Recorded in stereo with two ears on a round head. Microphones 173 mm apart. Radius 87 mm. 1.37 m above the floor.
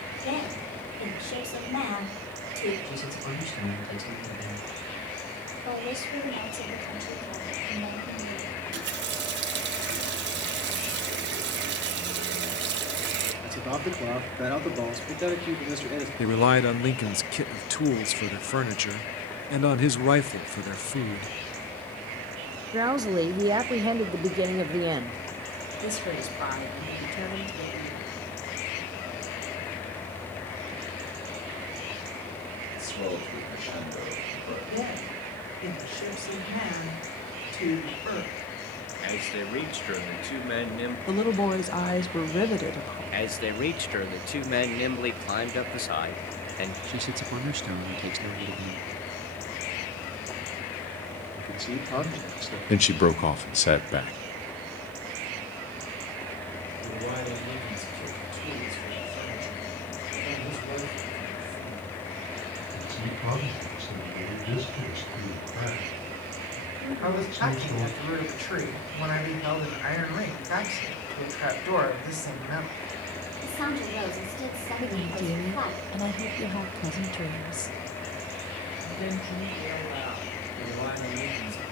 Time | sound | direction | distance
0.2 | a woman speaking | 65° left (ahead or behind) | 4.5 m
2.8 | a man speaking | 75° left (ahead or behind) | 6.5 m
5.7 | a woman speaking | 50° left (ahead or behind) | 4.5 m
8.6 | a running tap | 60° right (ahead or behind) | 1.2 m
13.4 | a man speaking | 5° right (ahead or behind) | 2 m
16.2 | a man speaking | 75° left (ahead or behind) | 0.6 m
22.7 | a woman speaking | 20° right (ahead or behind) | 0.5 m
25.8 | a woman speaking | 65° left (ahead or behind) | 3.5 m
32.7 | a man speaking | 75° left (ahead or behind) | 8.5 m
34.7 | a woman speaking | 75° left (ahead or behind) | 4 m
39.0 | a man speaking | 60° left (ahead or behind) | 1.8 m
41.1 | a woman speaking | 25° left (ahead or behind) | 1.1 m
43.1 | a man speaking | 45° left (ahead or behind) | 0.7 m
46.9 | a man speaking | 70° right (ahead or behind) | 0.7 m
51.3 | a man speaking | 25° left (ahead or behind) | 2.0 m
52.7 | a man speaking | 35° left (ahead or behind) | 0.7 m
56.8 | a man speaking | 35° left (ahead or behind) | 5.5 m
62.6 | a man speaking | 70° left (ahead or behind) | 7.5 m
67.0 | a man speaking | 85° left | 5.5 m
73.4 | a woman speaking | 20° left (ahead or behind) | 3.5 m
74.8 | a woman speaking | 20° left (ahead or behind) | 0.9 m
78.8 | a woman speaking | 80° left | 6 m
80.6 | a man speaking | 70° left (ahead or behind) | 5 m